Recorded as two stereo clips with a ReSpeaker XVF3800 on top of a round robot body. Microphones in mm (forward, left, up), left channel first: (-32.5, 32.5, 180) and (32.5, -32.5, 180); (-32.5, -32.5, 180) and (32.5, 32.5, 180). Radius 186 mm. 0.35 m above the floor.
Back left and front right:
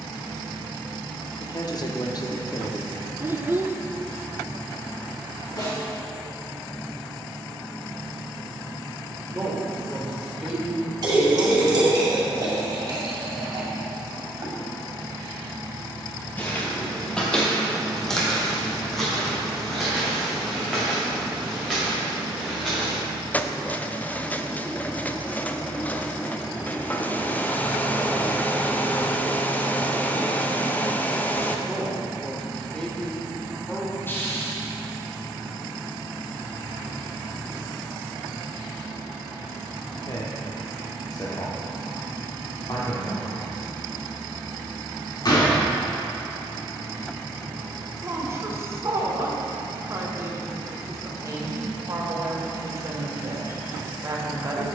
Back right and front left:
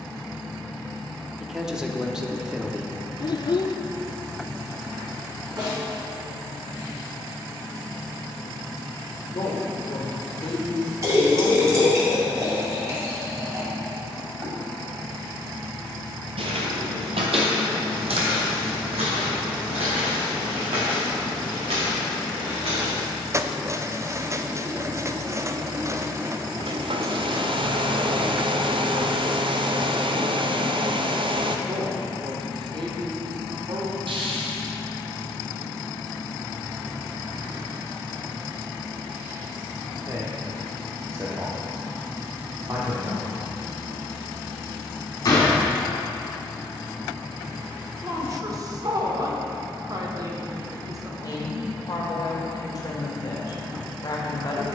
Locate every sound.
1.4 s a man speaking: 125° left, 1.1 m
3.2 s a child speaking: 110° right, 0.8 m
5.6 s a snare drum: 90° left, 3 m
9.3 s a man speaking: 120° right, 2 m
11.0 s a splash: 5° right, 2.5 m
16.4 s footsteps: 65° left, 0.7 m; by 23.0 s 45° left, 4 m
23.3 s keys jangling: 75° left, 0.7 m
26.7 s a hair dryer: 65° left, 0.7 m
31.7 s a man speaking: 55° left, 1.8 m
34.1 s a hiss: 70° left, 1.3 m
40.0 s a man speaking: 100° left, 1.2 m
45.2 s a gunshot: 175° left, 2.0 m
48.0 s a woman speaking: 5° left, 1.5 m
51.2 s a woman speaking: 95° right, 2 m